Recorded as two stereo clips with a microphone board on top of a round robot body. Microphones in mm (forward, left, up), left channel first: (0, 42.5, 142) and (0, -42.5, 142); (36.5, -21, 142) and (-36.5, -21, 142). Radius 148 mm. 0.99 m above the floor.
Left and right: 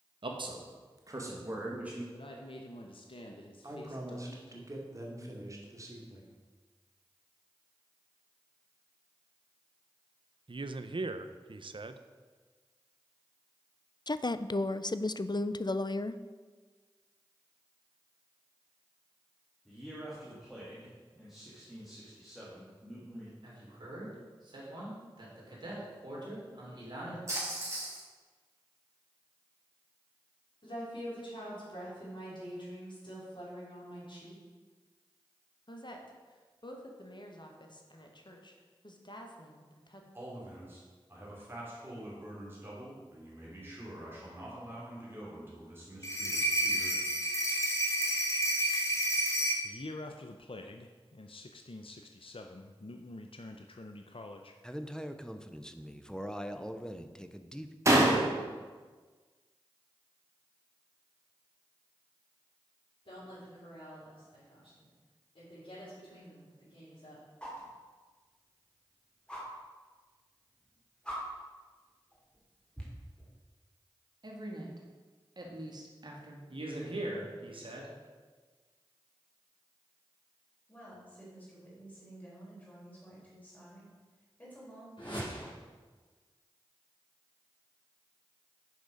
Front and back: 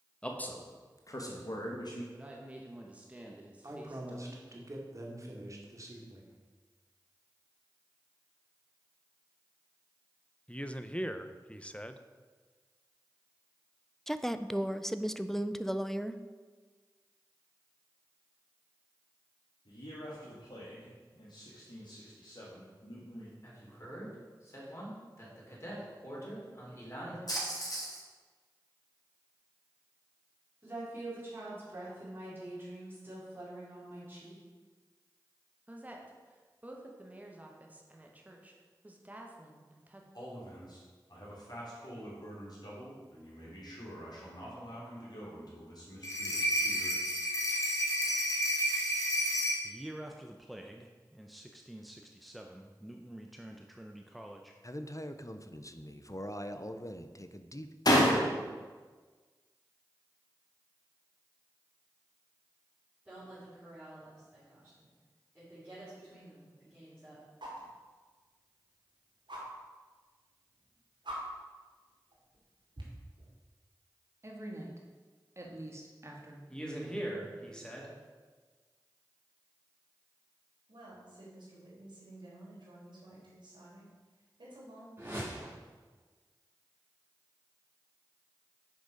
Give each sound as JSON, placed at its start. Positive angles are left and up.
{"t": 0.2, "sound": "a man speaking", "azimuth_deg": -75, "distance_m": 1.5}
{"t": 2.1, "sound": "a woman speaking", "azimuth_deg": 105, "distance_m": 0.8}
{"t": 3.6, "sound": "a man speaking", "azimuth_deg": -140, "distance_m": 2.0}
{"t": 10.5, "sound": "a man speaking", "azimuth_deg": -75, "distance_m": 0.7}
{"t": 14.1, "sound": "a woman speaking", "azimuth_deg": 85, "distance_m": 0.5}
{"t": 19.6, "sound": "a man speaking", "azimuth_deg": 0, "distance_m": 2.0}
{"t": 23.4, "sound": "a man speaking", "azimuth_deg": -55, "distance_m": 3.5}
{"t": 27.3, "sound": "a splash", "azimuth_deg": -35, "distance_m": 4.5}
{"t": 30.6, "sound": "a woman speaking", "azimuth_deg": 115, "distance_m": 4.0}
{"t": 35.7, "sound": "a woman speaking", "azimuth_deg": 110, "distance_m": 1.7}
{"t": 40.1, "sound": "a man speaking", "azimuth_deg": -25, "distance_m": 4.0}
{"t": 46.0, "sound": "a bell", "azimuth_deg": 40, "distance_m": 1.8}
{"t": 49.6, "sound": "a man speaking", "azimuth_deg": 90, "distance_m": 0.5}
{"t": 54.6, "sound": "a man speaking", "azimuth_deg": 10, "distance_m": 0.8}
{"t": 57.9, "sound": "a door slam", "azimuth_deg": -30, "distance_m": 1.5}
{"t": 63.0, "sound": "a woman speaking", "azimuth_deg": 110, "distance_m": 4.0}
{"t": 67.4, "sound": "a whoosh", "azimuth_deg": 170, "distance_m": 2.0}
{"t": 74.2, "sound": "a woman speaking", "azimuth_deg": -130, "distance_m": 1.8}
{"t": 76.5, "sound": "a man speaking", "azimuth_deg": -80, "distance_m": 2.0}
{"t": 80.7, "sound": "a woman speaking", "azimuth_deg": 160, "distance_m": 4.0}
{"t": 85.0, "sound": "a whoosh", "azimuth_deg": 115, "distance_m": 3.5}